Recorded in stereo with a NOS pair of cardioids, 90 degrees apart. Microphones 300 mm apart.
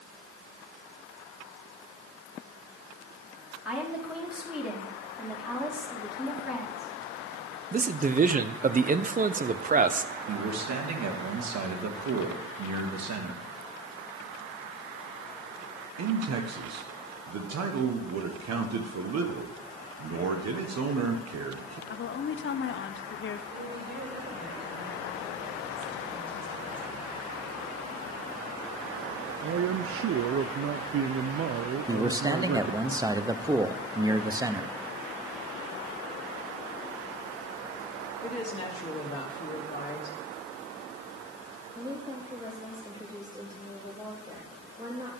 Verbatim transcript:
I am the Queen of Sweden, from the palace of the King of France. This is division of the influence of the press. You were standing at one side of the pool, near the center. In Texas, the title would have counted for little, nor did its owner care. I will only tell my aunt that you're... I am sure of not being immoral. We were standing at one side of the pool, near the center. It is natural enough for your guys. A new country was once introduced into your welfare, one not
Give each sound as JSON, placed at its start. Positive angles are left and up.
{"t": 3.6, "sound": "a woman speaking", "azimuth_deg": -5, "distance_m": 4.0}
{"t": 7.7, "sound": "a man speaking", "azimuth_deg": -30, "distance_m": 0.7}
{"t": 10.3, "sound": "a man speaking", "azimuth_deg": -65, "distance_m": 1.9}
{"t": 16.0, "sound": "a man speaking", "azimuth_deg": -60, "distance_m": 1.4}
{"t": 21.9, "sound": "a woman speaking", "azimuth_deg": 40, "distance_m": 0.8}
{"t": 23.5, "sound": "a woman speaking", "azimuth_deg": -40, "distance_m": 6.5}
{"t": 29.4, "sound": "a man speaking", "azimuth_deg": -50, "distance_m": 0.6}
{"t": 31.9, "sound": "a man speaking", "azimuth_deg": -10, "distance_m": 0.8}
{"t": 38.2, "sound": "a woman speaking", "azimuth_deg": 20, "distance_m": 2.5}
{"t": 41.8, "sound": "a woman speaking", "azimuth_deg": -15, "distance_m": 5.5}